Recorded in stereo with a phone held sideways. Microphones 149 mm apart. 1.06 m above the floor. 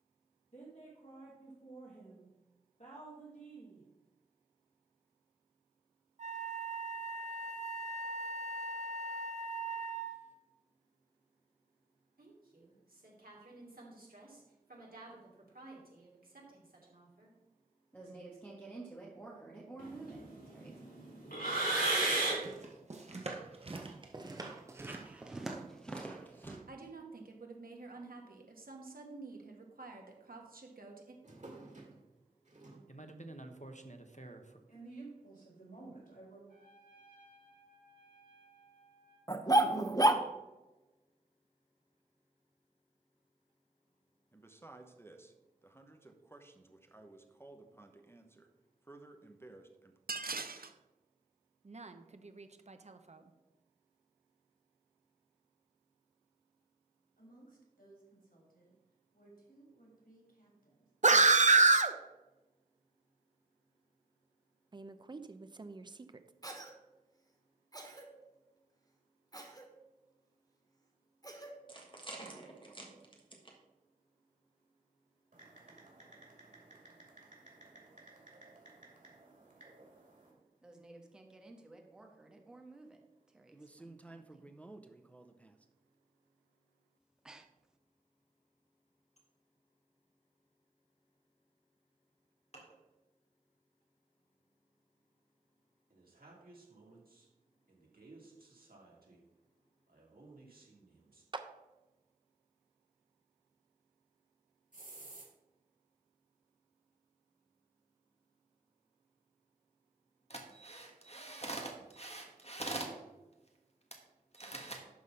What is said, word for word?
Then they cried before him, "Bow the knee." "Thank you," said Catherine in some distress from a doubt of the propriety of accepting such an offer. "Those natives can't get into it, or hurt it, or move it," Terry explained. I do not think it would have made her unhappy if some sudden need had required that Crofts should go to it. It might have been an unfortunate affair for... In the impulse of the moment, I wrote... And besides this, the hundreds of questions which I was called upon to answer, further embarrassed and... None could be reached by telephone. Amongst those consulted were two or three captains. I am acquainted with some of your secrets. Those natives can't get into it, or hurt it, or move it, Terry explained. It was soon time for Grimaud to recall the past. In his happiest moments, in the gayest society, I have only seen him.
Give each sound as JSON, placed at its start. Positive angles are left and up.
{"t": 0.5, "sound": "a woman speaking", "side_deg": 50, "distance_m": 1.8}
{"t": 6.2, "sound": "a flute", "side_deg": -55, "distance_m": 1.1}
{"t": 12.2, "sound": "a woman speaking", "side_deg": -80, "distance_m": 3.0}
{"t": 17.9, "sound": "a woman speaking", "side_deg": 15, "distance_m": 1.4}
{"t": 19.8, "sound": "breathing", "side_deg": 75, "distance_m": 5.0}
{"t": 22.4, "sound": "footsteps", "side_deg": -55, "distance_m": 1.7}
{"t": 26.7, "sound": "a woman speaking", "side_deg": -75, "distance_m": 1.6}
{"t": 31.2, "sound": "a drawer", "side_deg": -50, "distance_m": 1.7}
{"t": 32.9, "sound": "a man speaking", "side_deg": 55, "distance_m": 0.9}
{"t": 34.7, "sound": "a woman speaking", "side_deg": 75, "distance_m": 4.5}
{"t": 36.5, "sound": "a trumpet", "side_deg": 75, "distance_m": 4.0}
{"t": 39.3, "sound": "a dog barking", "side_deg": 25, "distance_m": 0.6}
{"t": 44.3, "sound": "a man speaking", "side_deg": 15, "distance_m": 1.0}
{"t": 50.1, "sound": "dishes clattering", "side_deg": -80, "distance_m": 0.6}
{"t": 51.6, "sound": "a woman speaking", "side_deg": -50, "distance_m": 0.7}
{"t": 57.2, "sound": "a woman speaking", "side_deg": 80, "distance_m": 3.5}
{"t": 61.0, "sound": "a scream", "side_deg": -55, "distance_m": 0.7}
{"t": 64.7, "sound": "a woman speaking", "side_deg": -30, "distance_m": 0.6}
{"t": 66.4, "sound": "a cough", "side_deg": 25, "distance_m": 1.2}
{"t": 71.7, "sound": "a rattle", "side_deg": 35, "distance_m": 1.4}
{"t": 75.3, "sound": "typing on a keyboard", "side_deg": -60, "distance_m": 2.5}
{"t": 80.6, "sound": "a woman speaking", "side_deg": -5, "distance_m": 1.3}
{"t": 83.5, "sound": "a man speaking", "side_deg": 10, "distance_m": 0.6}
{"t": 87.0, "sound": "breathing", "side_deg": -5, "distance_m": 0.6}
{"t": 89.2, "sound": "dishes clattering", "side_deg": 45, "distance_m": 2.0}
{"t": 95.9, "sound": "a man speaking", "side_deg": -80, "distance_m": 2.5}
{"t": 101.3, "sound": "a clap", "side_deg": -30, "distance_m": 0.6}
{"t": 104.7, "sound": "a hiss", "side_deg": 60, "distance_m": 3.0}
{"t": 110.3, "sound": "a drill", "side_deg": 45, "distance_m": 1.2}